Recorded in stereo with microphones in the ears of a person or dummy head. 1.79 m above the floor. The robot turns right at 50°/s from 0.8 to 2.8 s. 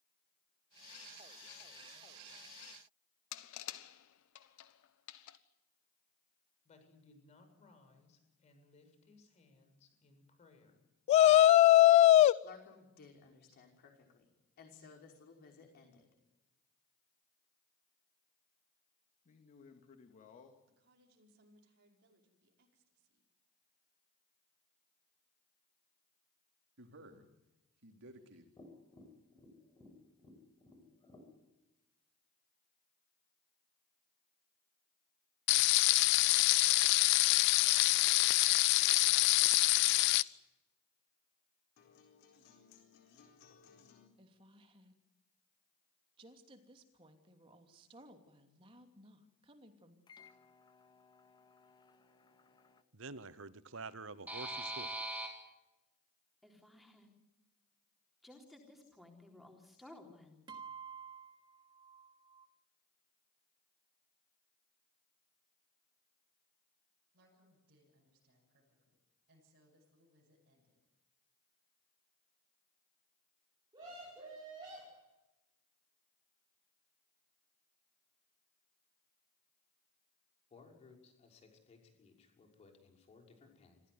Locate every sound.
3.3 s crushing: 75° left (ahead or behind), 1.2 m
6.7 s a woman speaking: 35° left (ahead or behind), 7 m
11.1 s a shout: 30° left (ahead or behind), 0.5 m
12.4 s a woman speaking: 50° left (ahead or behind), 5.5 m
19.2 s a man speaking: 40° left (ahead or behind), 2.5 m
20.7 s a woman speaking: 65° right (ahead or behind), 5.5 m
26.8 s a man speaking: 65° right (ahead or behind), 3 m
28.6 s tapping: 20° left (ahead or behind), 6 m
35.5 s frying: 60° left (ahead or behind), 0.7 m
41.8 s a guitar: 55° left (ahead or behind), 4 m
44.2 s a woman speaking: 35° right (ahead or behind), 3 m
50.1 s a microwave: 20° left (ahead or behind), 1.6 m
52.9 s a man speaking: 80° right, 1.1 m
54.3 s a buzzer: 15° right (ahead or behind), 4 m
56.4 s a woman speaking: centre (ahead or behind), 3.5 m
60.5 s a guitar: 30° right (ahead or behind), 1.6 m
67.1 s a woman speaking: 60° right (ahead or behind), 9.5 m
73.7 s a scream: 25° right (ahead or behind), 6.5 m
80.5 s a man speaking: 35° left (ahead or behind), 6 m